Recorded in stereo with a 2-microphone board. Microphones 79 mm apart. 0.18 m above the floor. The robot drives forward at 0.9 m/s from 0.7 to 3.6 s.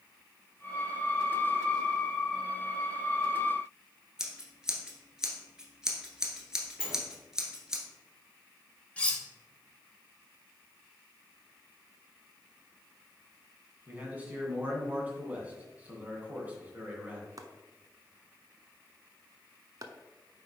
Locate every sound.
4.2 s scissors: 5° right (ahead or behind), 1.3 m
6.8 s a sliding door: 10° right (ahead or behind), 2.5 m
9.0 s cutlery clinking: 15° left (ahead or behind), 0.9 m
13.9 s a man speaking: 20° right (ahead or behind), 2.0 m
17.4 s chopping: 50° right (ahead or behind), 0.7 m